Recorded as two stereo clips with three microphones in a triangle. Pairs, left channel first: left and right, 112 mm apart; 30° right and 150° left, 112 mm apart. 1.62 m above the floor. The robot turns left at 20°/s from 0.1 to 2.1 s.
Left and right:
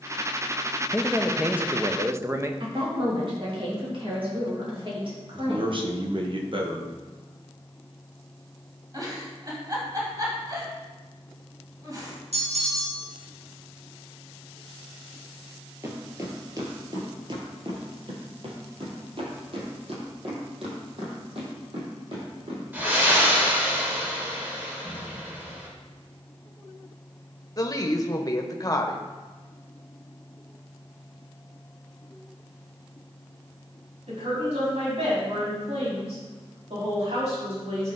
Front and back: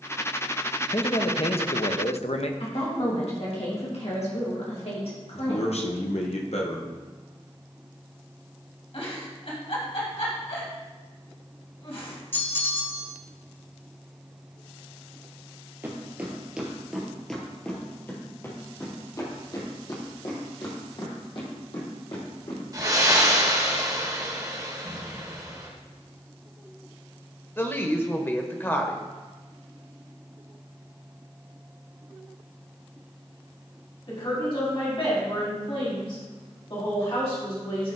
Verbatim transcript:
Painted on the panes at the windows, the remain. At that moment, there came from Karen's room a faint With the clang. nursing, you may get better. The leaves will be at the cottage. The curtains of my bed were in flames. The whole house was blazing.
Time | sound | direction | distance
0.9 | a man speaking | straight ahead | 0.9 m
2.6 | a woman speaking | 50° right | 2.5 m
5.3 | a man speaking | 50° right | 1.4 m
8.9 | a giggle | 40° right | 2.5 m
12.3 | a bell | 100° right | 1.5 m
15.8 | footsteps | 145° right | 2.5 m
22.7 | breathing | 160° right | 2 m
27.6 | a woman speaking | 35° left | 1.1 m
34.1 | a woman speaking | 70° right | 4.5 m